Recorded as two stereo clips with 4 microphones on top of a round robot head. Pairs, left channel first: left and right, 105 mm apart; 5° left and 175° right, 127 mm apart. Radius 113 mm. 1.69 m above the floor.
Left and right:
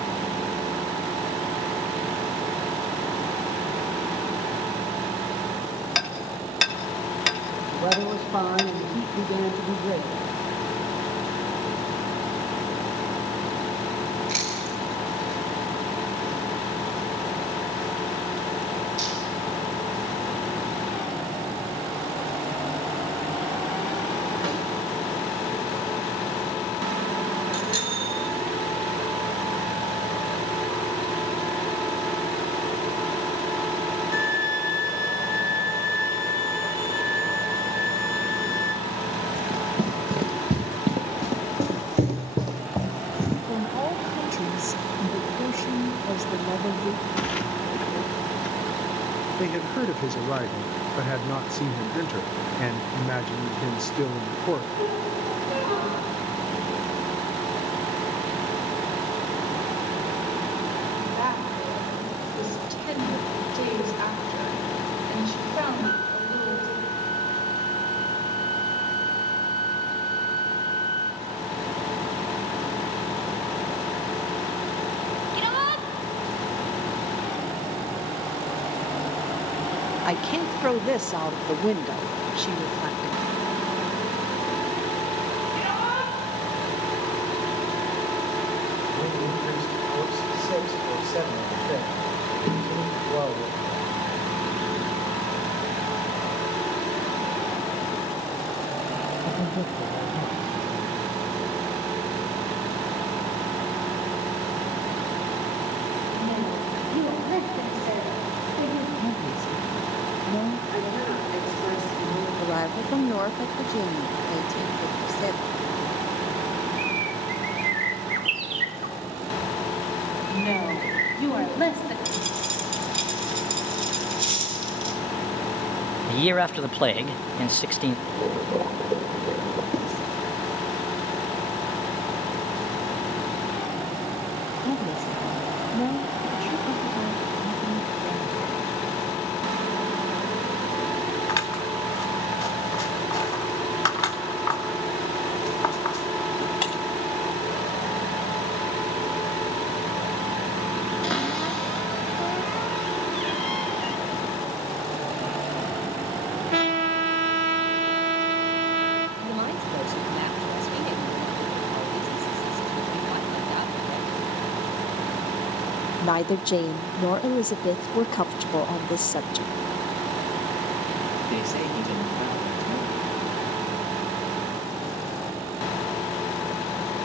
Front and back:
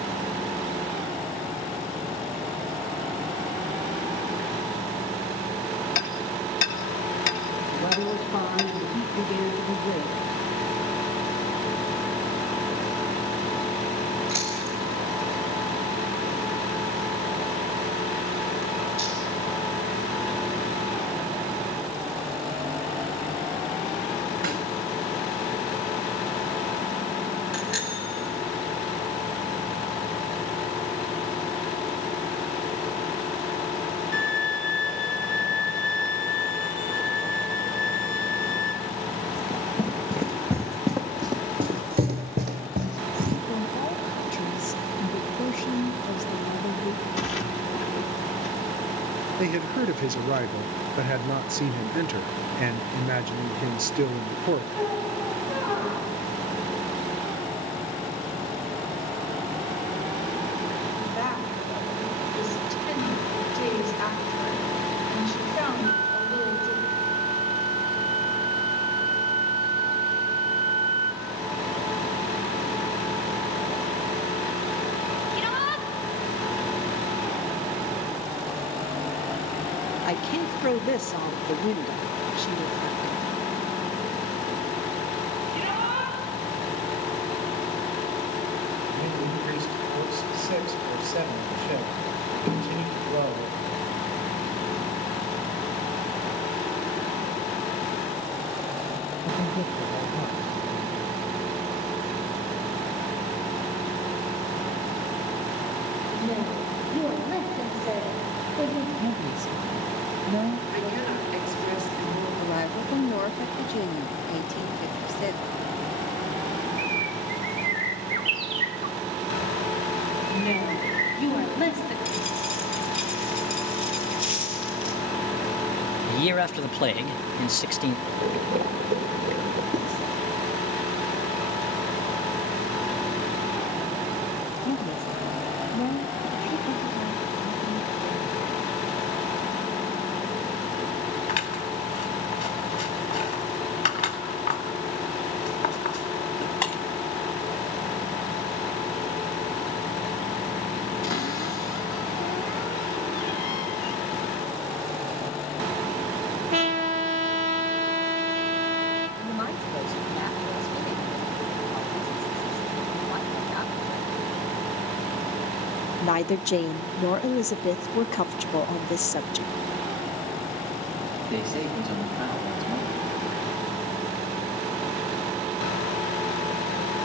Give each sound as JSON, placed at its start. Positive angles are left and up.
{"t": 6.0, "sound": "hammering", "azimuth_deg": 0, "distance_m": 3.5}
{"t": 7.7, "sound": "a man speaking", "azimuth_deg": -35, "distance_m": 2.5}
{"t": 14.3, "sound": "chewing", "azimuth_deg": -100, "distance_m": 7.5}
{"t": 24.4, "sound": "a snare drum", "azimuth_deg": -155, "distance_m": 3.5}
{"t": 27.5, "sound": "a bicycle bell", "azimuth_deg": -50, "distance_m": 7.0}
{"t": 34.1, "sound": "a violin", "azimuth_deg": -30, "distance_m": 6.5}
{"t": 39.4, "sound": "running footsteps", "azimuth_deg": -50, "distance_m": 3.5}
{"t": 43.5, "sound": "a woman speaking", "azimuth_deg": -30, "distance_m": 1.9}
{"t": 47.2, "sound": "a splash", "azimuth_deg": 15, "distance_m": 1.3}
{"t": 49.4, "sound": "a man speaking", "azimuth_deg": 175, "distance_m": 0.7}
{"t": 54.7, "sound": "a squeak", "azimuth_deg": -70, "distance_m": 7.0}
{"t": 60.9, "sound": "a woman speaking", "azimuth_deg": -45, "distance_m": 9.5}
{"t": 65.8, "sound": "a flute", "azimuth_deg": -115, "distance_m": 2.5}
{"t": 75.3, "sound": "a shout", "azimuth_deg": -45, "distance_m": 2.5}
{"t": 80.0, "sound": "a woman speaking", "azimuth_deg": -10, "distance_m": 1.3}
{"t": 85.5, "sound": "a shout", "azimuth_deg": -120, "distance_m": 5.5}
{"t": 88.9, "sound": "a man speaking", "azimuth_deg": -155, "distance_m": 3.0}
{"t": 92.5, "sound": "a snare drum", "azimuth_deg": -100, "distance_m": 1.4}
{"t": 99.2, "sound": "a man speaking", "azimuth_deg": 45, "distance_m": 1.3}
{"t": 106.1, "sound": "a woman speaking", "azimuth_deg": -85, "distance_m": 4.0}
{"t": 109.0, "sound": "a woman speaking", "azimuth_deg": 155, "distance_m": 0.5}
{"t": 110.7, "sound": "a woman speaking", "azimuth_deg": -145, "distance_m": 5.0}
{"t": 112.4, "sound": "a woman speaking", "azimuth_deg": 30, "distance_m": 0.8}
{"t": 116.8, "sound": "a bird", "azimuth_deg": -125, "distance_m": 0.8}
{"t": 120.3, "sound": "a woman speaking", "azimuth_deg": 20, "distance_m": 6.5}
{"t": 122.0, "sound": "a dropped coin", "azimuth_deg": -55, "distance_m": 3.5}
{"t": 126.1, "sound": "a man speaking", "azimuth_deg": 10, "distance_m": 0.7}
{"t": 128.1, "sound": "boiling", "azimuth_deg": -160, "distance_m": 2.0}
{"t": 129.7, "sound": "writing", "azimuth_deg": -125, "distance_m": 7.5}
{"t": 134.7, "sound": "a woman speaking", "azimuth_deg": 0, "distance_m": 1.6}
{"t": 141.3, "sound": "scissors", "azimuth_deg": 30, "distance_m": 3.0}
{"t": 146.6, "sound": "breaking glass", "azimuth_deg": 70, "distance_m": 1.2}
{"t": 151.0, "sound": "a cupboard door", "azimuth_deg": 10, "distance_m": 2.5}
{"t": 156.5, "sound": "a trumpet", "azimuth_deg": -130, "distance_m": 2.5}
{"t": 159.2, "sound": "a man speaking", "azimuth_deg": -65, "distance_m": 1.6}
{"t": 166.0, "sound": "a woman speaking", "azimuth_deg": 45, "distance_m": 0.5}
{"t": 171.3, "sound": "a man speaking", "azimuth_deg": -90, "distance_m": 4.5}